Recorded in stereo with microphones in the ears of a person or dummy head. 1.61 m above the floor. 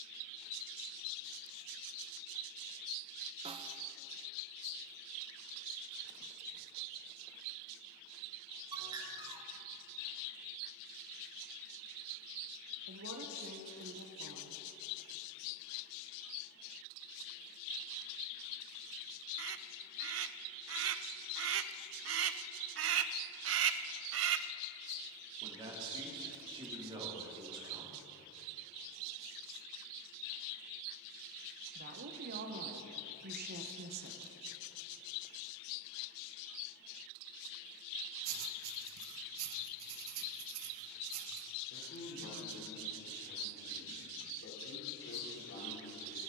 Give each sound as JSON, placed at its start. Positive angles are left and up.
{"t": 3.5, "sound": "a snare drum", "side_deg": -25, "distance_m": 0.5}
{"t": 8.7, "sound": "a bird", "side_deg": -20, "distance_m": 1.2}
{"t": 12.9, "sound": "a woman speaking", "side_deg": -70, "distance_m": 1.5}
{"t": 19.4, "sound": "a scream", "side_deg": -65, "distance_m": 0.6}
{"t": 25.4, "sound": "a man speaking", "side_deg": -20, "distance_m": 3.5}
{"t": 31.8, "sound": "a woman speaking", "side_deg": -55, "distance_m": 1.4}
{"t": 38.2, "sound": "writing", "side_deg": -70, "distance_m": 1.4}
{"t": 41.7, "sound": "a man speaking", "side_deg": 80, "distance_m": 4.0}